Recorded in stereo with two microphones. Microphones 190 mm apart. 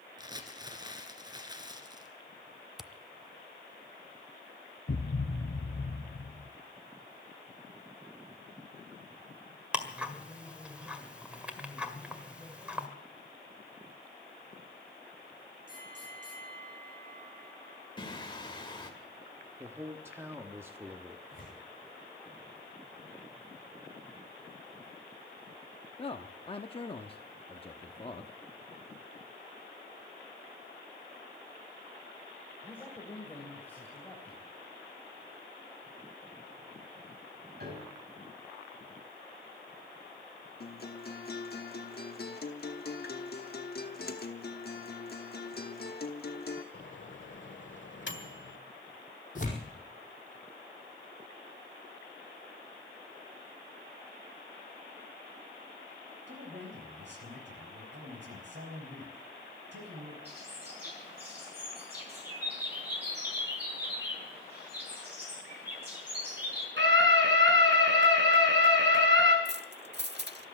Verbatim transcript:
The whole town is full of it. No, I'm a journalist, objected Fogg. I was at the window since you left me.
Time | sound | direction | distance
0.2 | crumpling | 20° right (ahead or behind) | 1.7 m
2.8 | a camera shutter | centre (ahead or behind) | 0.7 m
4.9 | a thud | 70° left (ahead or behind) | 1.2 m
9.7 | ticking | 5° right (ahead or behind) | 1.8 m
15.7 | a bell | 70° right (ahead or behind) | 9 m
18.0 | singing | 25° left (ahead or behind) | 2 m
19.6 | a man speaking | 15° right (ahead or behind) | 1.0 m
21.3 | tearing paper | 85° right | 8 m
26.0 | a man speaking | 30° left (ahead or behind) | 0.8 m
32.6 | a man speaking | 10° left (ahead or behind) | 2.5 m
37.6 | a piano | 55° right (ahead or behind) | 4 m
40.6 | a guitar | 55° left (ahead or behind) | 1.2 m
46.7 | a microwave | 75° left (ahead or behind) | 1.6 m
49.4 | tearing paper | 45° left (ahead or behind) | 4.5 m
56.3 | a man speaking | 75° right (ahead or behind) | 4 m
60.2 | a bird | 10° right (ahead or behind) | 8 m
66.8 | a scream | 75° right (ahead or behind) | 7 m
69.5 | keys jangling | 65° right (ahead or behind) | 1.0 m